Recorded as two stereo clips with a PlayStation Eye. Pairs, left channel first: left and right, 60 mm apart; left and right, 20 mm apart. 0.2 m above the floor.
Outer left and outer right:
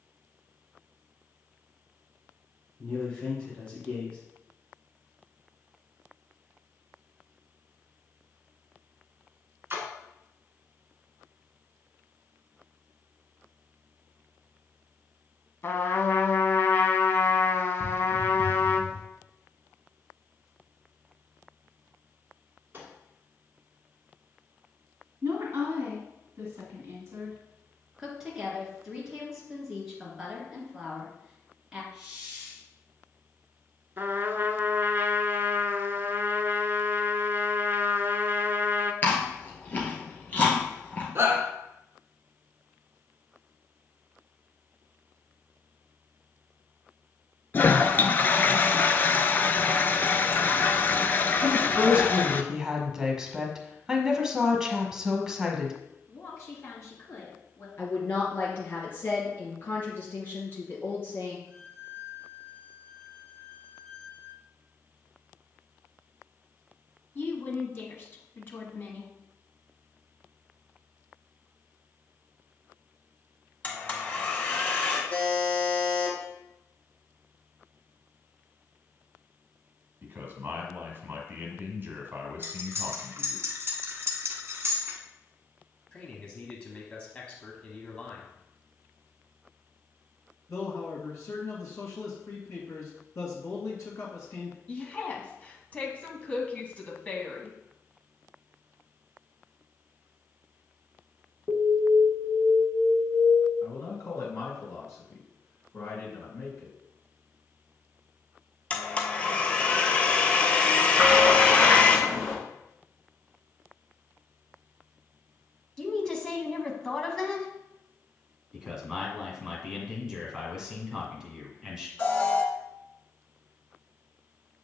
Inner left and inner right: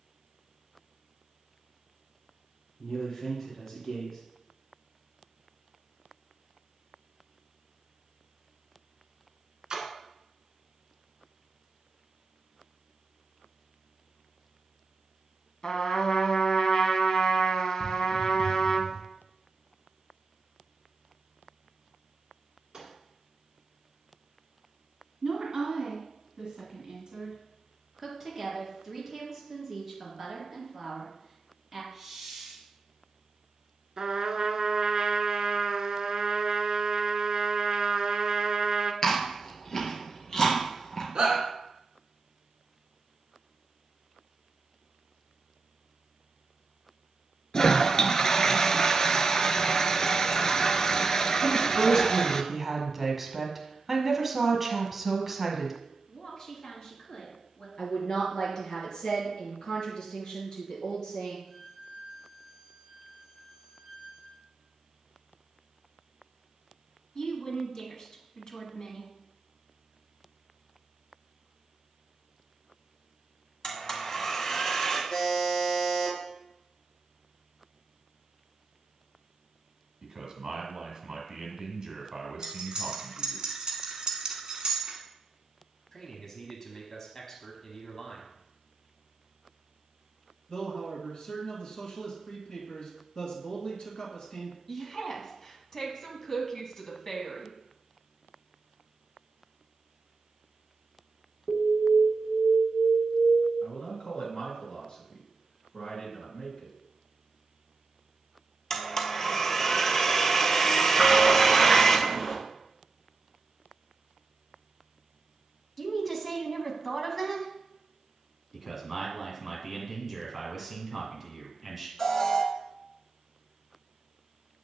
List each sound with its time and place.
2.8 s a man speaking: 15° left (ahead or behind), 2.5 m
9.7 s a splash: 40° right (ahead or behind), 1.6 m
15.6 s a trumpet: 40° left (ahead or behind), 0.7 m
17.8 s footsteps: 15° left (ahead or behind), 1.5 m; by 19.0 s 40° left (ahead or behind), 1.7 m
22.7 s a gunshot: 35° right (ahead or behind), 2.5 m
25.2 s a woman speaking: 50° right (ahead or behind), 2.5 m
28.0 s a woman speaking: 5° right (ahead or behind), 3 m
31.9 s a hiss: 10° right (ahead or behind), 2.5 m
34.0 s a trumpet: 40° right (ahead or behind), 0.5 m
39.0 s chewing: 30° left (ahead or behind), 1.9 m
41.1 s a shout: 40° right (ahead or behind), 2.5 m
47.5 s a toilet flushing: 35° left (ahead or behind), 0.5 m
51.4 s a woman speaking: 10° right (ahead or behind), 1.2 m
56.1 s a woman speaking: 50° left (ahead or behind), 2.5 m
57.8 s a woman speaking: 35° left (ahead or behind), 3 m
61.5 s a violin: 10° left (ahead or behind), 2.5 m
67.2 s a woman speaking: 40° left (ahead or behind), 1.5 m
73.6 s a blender: 25° left (ahead or behind), 1.7 m
75.1 s a buzzer: 25° left (ahead or behind), 2.5 m
80.0 s a man speaking: 35° right (ahead or behind), 1.4 m
82.4 s cutlery clinking: 45° right (ahead or behind), 1.2 m
85.9 s a man speaking: 20° left (ahead or behind), 1.1 m
90.5 s a man speaking: 50° left (ahead or behind), 2 m
94.7 s a woman speaking: 25° left (ahead or behind), 1.5 m
101.5 s an alarm: 5° right (ahead or behind), 1.0 m
103.6 s a man speaking: 55° left (ahead or behind), 3 m
108.7 s a blender: 20° left (ahead or behind), 1.0 m
111.0 s a splash: 5° left (ahead or behind), 3 m
115.8 s a woman speaking: 10° left (ahead or behind), 1.2 m
118.5 s a man speaking: 5° right (ahead or behind), 1.7 m
122.0 s an alarm: 30° left (ahead or behind), 1.9 m